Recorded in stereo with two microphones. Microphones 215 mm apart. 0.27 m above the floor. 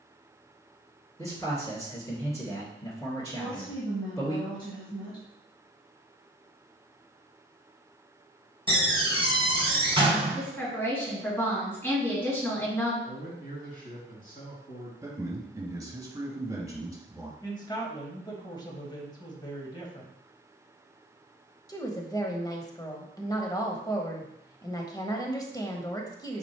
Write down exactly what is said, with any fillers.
This process has been hinted at in a former chapter, I'll see the men but we I ought to have met. This preparation for bombs and the additional igno- I went near the ship and semaphore. Beckman, in his History of Inventions, Vol. In Scotland, the course of events was very different. She was a very nice girl, and not at all forward, and I cannot understand or excuse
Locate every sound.
1.2 s a man speaking: 15° left (ahead or behind), 2.5 m
3.4 s a woman speaking: 20° left (ahead or behind), 1.4 m
8.7 s a door slam: 25° right (ahead or behind), 2.0 m
10.3 s a woman speaking: 10° left (ahead or behind), 3 m
13.0 s a man speaking: 40° left (ahead or behind), 3.5 m
15.0 s a man speaking: 15° right (ahead or behind), 2 m
17.4 s a man speaking: 20° left (ahead or behind), 1.6 m
21.7 s a woman speaking: 20° left (ahead or behind), 1.0 m